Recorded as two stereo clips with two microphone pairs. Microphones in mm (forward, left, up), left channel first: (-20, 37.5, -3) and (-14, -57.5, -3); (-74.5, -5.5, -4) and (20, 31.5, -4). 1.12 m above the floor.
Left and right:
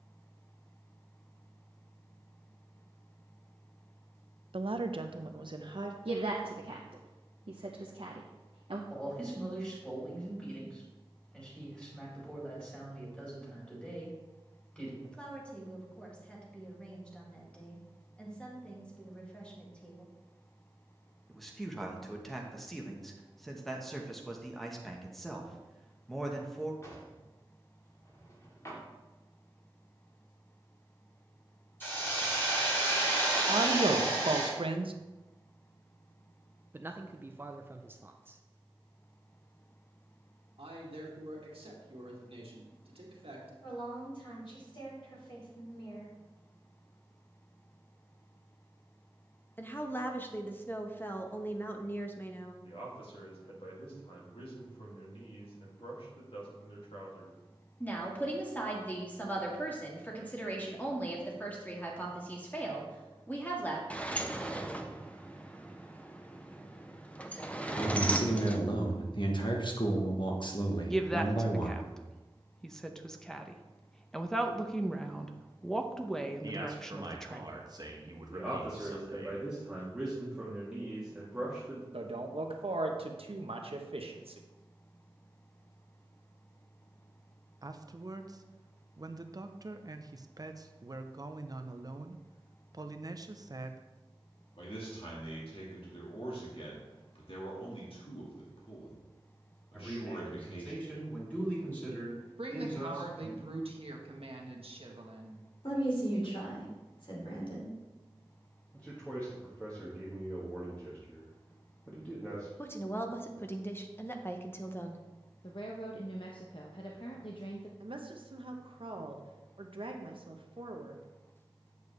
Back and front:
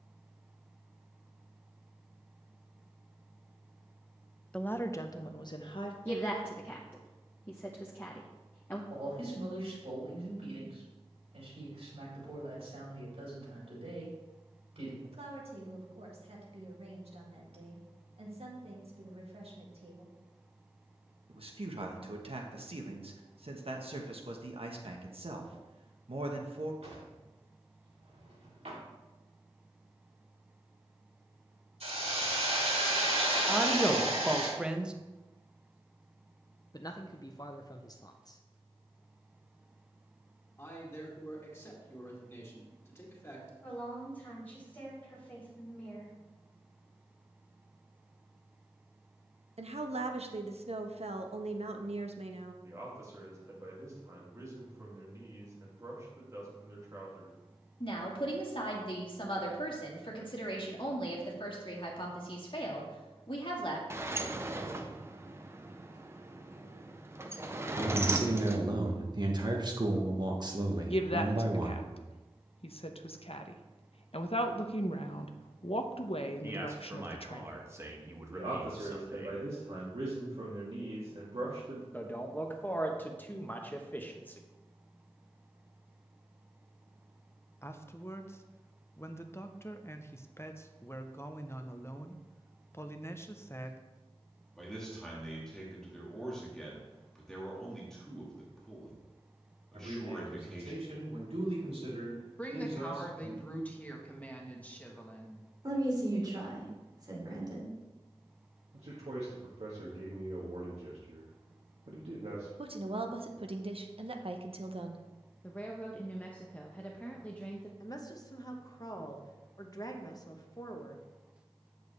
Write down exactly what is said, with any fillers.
The latter gentleman was in high... "Give that to the captain," he said to his caddie. And all his mother's scoldings and beatings, and she even smacked the poor lad soundly a dozen times a day, did him. The flower table, of course, had to be arranged on that day, and some things for the refreshment table. It was futile to attack the ceilings, since that surface was the Ice Bank itself. More than four... Adios, false friends. But nothing could be farther from his thoughts. I therefore accept your resignation to take effect. For a long time she stared at her face in the mirror. And how lavishly the snow fell, only mountaineers may know. The officers had by this time risen from their knees and brushed the dust from their trousers. Now, putting aside the some other person for consideration only if the first three hypotheses fail, we have left... He'd be sitting there alone. The entire school will walk slowly, Give that one by to the one. Captain, he said to his caddie, and without looking round, walked away in the he direction of the train. Card, saying he would the officers had by this time risen from their knees and brushed the... So don't look forward to too much efficiency. Afterwards, when the doctor and his pets were going on alone, Polynesia said, "By this time they had taken to their oars again, but there were only two of them pulling. A short vacation, when duly considered, bring the cowardly us... brute here," commanded Chauvelin. "Let me see you try," said Brandon. Once or twice the professor gave me a warning gesture, but he did not... Put in a well-buttered pudding dish and let bake until done. The railroad in New Mexico had apparently drained the... I must have somehow crawled or dragged myself forward.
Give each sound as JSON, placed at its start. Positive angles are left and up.
{"t": 4.5, "sound": "a woman speaking", "azimuth_deg": -85, "distance_m": 0.5}
{"t": 6.0, "sound": "a woman speaking", "azimuth_deg": -95, "distance_m": 0.8}
{"t": 8.9, "sound": "a man speaking", "azimuth_deg": 15, "distance_m": 4.0}
{"t": 15.0, "sound": "a woman speaking", "azimuth_deg": 15, "distance_m": 1.9}
{"t": 21.3, "sound": "a man speaking", "azimuth_deg": 5, "distance_m": 1.2}
{"t": 26.8, "sound": "a drawer", "azimuth_deg": 35, "distance_m": 1.7}
{"t": 31.8, "sound": "a hiss", "azimuth_deg": 25, "distance_m": 3.5}
{"t": 33.5, "sound": "a man speaking", "azimuth_deg": -60, "distance_m": 0.6}
{"t": 36.7, "sound": "a man speaking", "azimuth_deg": -140, "distance_m": 0.5}
{"t": 40.6, "sound": "a man speaking", "azimuth_deg": -95, "distance_m": 2.0}
{"t": 43.6, "sound": "a woman speaking", "azimuth_deg": 130, "distance_m": 4.0}
{"t": 49.6, "sound": "a woman speaking", "azimuth_deg": 25, "distance_m": 0.8}
{"t": 52.6, "sound": "a man speaking", "azimuth_deg": 80, "distance_m": 2.5}
{"t": 57.8, "sound": "a woman speaking", "azimuth_deg": 165, "distance_m": 1.9}
{"t": 63.9, "sound": "a sliding door", "azimuth_deg": 40, "distance_m": 0.6}
{"t": 67.8, "sound": "a man speaking", "azimuth_deg": 65, "distance_m": 1.2}
{"t": 70.9, "sound": "a woman speaking", "azimuth_deg": 180, "distance_m": 0.7}
{"t": 76.4, "sound": "a man speaking", "azimuth_deg": -45, "distance_m": 1.4}
{"t": 78.3, "sound": "a man speaking", "azimuth_deg": -5, "distance_m": 1.4}
{"t": 81.9, "sound": "a man speaking", "azimuth_deg": -90, "distance_m": 1.0}
{"t": 87.6, "sound": "a man speaking", "azimuth_deg": -110, "distance_m": 0.6}
{"t": 94.6, "sound": "a man speaking", "azimuth_deg": 115, "distance_m": 1.8}
{"t": 99.7, "sound": "a man speaking", "azimuth_deg": 20, "distance_m": 3.5}
{"t": 102.4, "sound": "a woman speaking", "azimuth_deg": -85, "distance_m": 1.3}
{"t": 105.6, "sound": "a woman speaking", "azimuth_deg": 70, "distance_m": 3.0}
{"t": 108.7, "sound": "a man speaking", "azimuth_deg": 20, "distance_m": 1.4}
{"t": 112.6, "sound": "a woman speaking", "azimuth_deg": 30, "distance_m": 0.8}
{"t": 115.4, "sound": "a woman speaking", "azimuth_deg": 125, "distance_m": 0.7}
{"t": 117.8, "sound": "a woman speaking", "azimuth_deg": -110, "distance_m": 0.9}